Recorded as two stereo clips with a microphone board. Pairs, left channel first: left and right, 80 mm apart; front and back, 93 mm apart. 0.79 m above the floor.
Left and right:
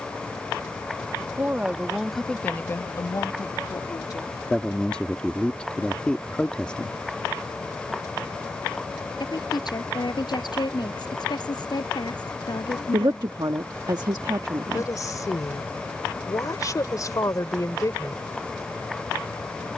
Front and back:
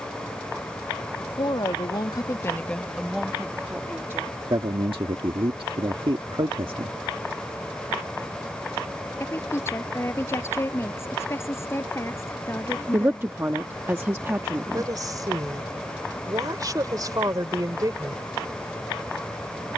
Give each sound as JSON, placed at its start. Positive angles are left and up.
{"t": 1.4, "sound": "a woman speaking", "azimuth_deg": -25}
{"t": 4.5, "sound": "a man speaking", "azimuth_deg": 165}
{"t": 9.2, "sound": "a woman speaking", "azimuth_deg": 65}
{"t": 12.9, "sound": "a woman speaking", "azimuth_deg": -115}
{"t": 14.7, "sound": "a woman speaking", "azimuth_deg": 130}